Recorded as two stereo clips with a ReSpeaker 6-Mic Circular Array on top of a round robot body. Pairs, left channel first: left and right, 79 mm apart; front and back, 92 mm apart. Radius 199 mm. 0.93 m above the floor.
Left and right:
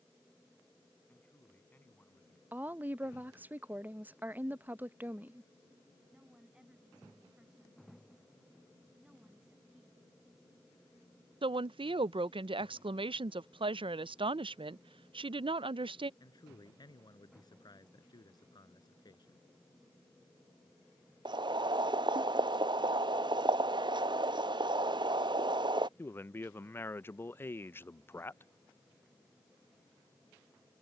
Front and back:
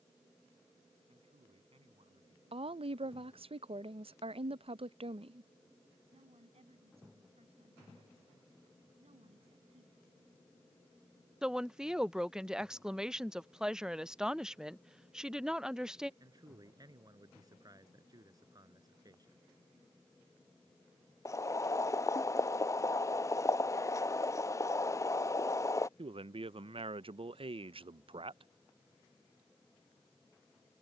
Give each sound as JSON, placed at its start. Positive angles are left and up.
{"t": 1.1, "sound": "a man speaking", "azimuth_deg": 160}
{"t": 2.5, "sound": "a woman speaking", "azimuth_deg": -160}
{"t": 6.1, "sound": "a woman speaking", "azimuth_deg": -170}
{"t": 11.4, "sound": "a woman speaking", "azimuth_deg": -95}
{"t": 16.2, "sound": "a man speaking", "azimuth_deg": 130}
{"t": 21.2, "sound": "boiling", "azimuth_deg": -60}
{"t": 26.0, "sound": "a man speaking", "azimuth_deg": 155}